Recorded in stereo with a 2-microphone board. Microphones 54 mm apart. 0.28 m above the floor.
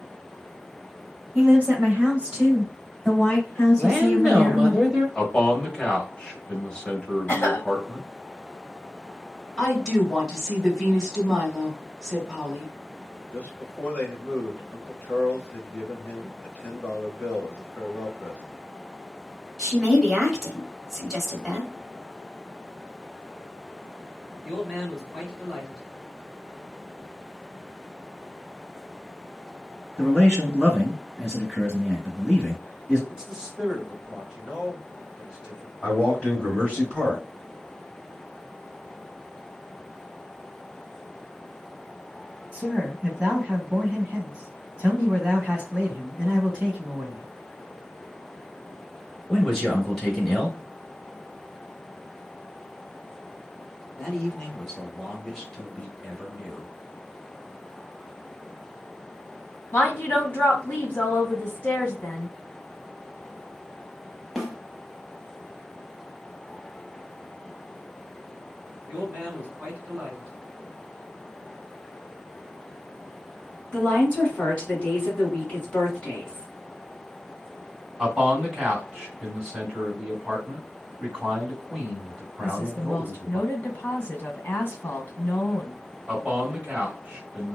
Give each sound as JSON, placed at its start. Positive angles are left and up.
{"t": 1.4, "sound": "a woman speaking", "side_deg": -35, "distance_m": 1.7}
{"t": 3.8, "sound": "a woman speaking", "side_deg": -10, "distance_m": 1.0}
{"t": 5.2, "sound": "a man speaking", "side_deg": 15, "distance_m": 0.9}
{"t": 7.3, "sound": "a cough", "side_deg": 30, "distance_m": 1.2}
{"t": 9.6, "sound": "a woman speaking", "side_deg": 10, "distance_m": 1.5}
{"t": 13.3, "sound": "a man speaking", "side_deg": 25, "distance_m": 1.0}
{"t": 19.6, "sound": "a woman speaking", "side_deg": 0, "distance_m": 1.2}
{"t": 24.4, "sound": "a man speaking", "side_deg": -10, "distance_m": 1.2}
{"t": 30.0, "sound": "a man speaking", "side_deg": -10, "distance_m": 1.9}
{"t": 33.1, "sound": "a man speaking", "side_deg": -15, "distance_m": 1.0}
{"t": 35.8, "sound": "a man speaking", "side_deg": 20, "distance_m": 1.4}
{"t": 42.5, "sound": "a man speaking", "side_deg": -10, "distance_m": 1.6}
{"t": 49.3, "sound": "a man speaking", "side_deg": 10, "distance_m": 1.2}
{"t": 54.0, "sound": "a man speaking", "side_deg": 10, "distance_m": 0.9}
{"t": 59.7, "sound": "a woman speaking", "side_deg": 35, "distance_m": 1.4}
{"t": 64.3, "sound": "a snare drum", "side_deg": 0, "distance_m": 0.5}
{"t": 68.9, "sound": "a man speaking", "side_deg": -25, "distance_m": 1.7}
{"t": 73.7, "sound": "a woman speaking", "side_deg": 25, "distance_m": 1.5}
{"t": 78.0, "sound": "a man speaking", "side_deg": -20, "distance_m": 1.5}
{"t": 82.4, "sound": "a woman speaking", "side_deg": 40, "distance_m": 1.3}
{"t": 86.1, "sound": "a man speaking", "side_deg": -25, "distance_m": 1.1}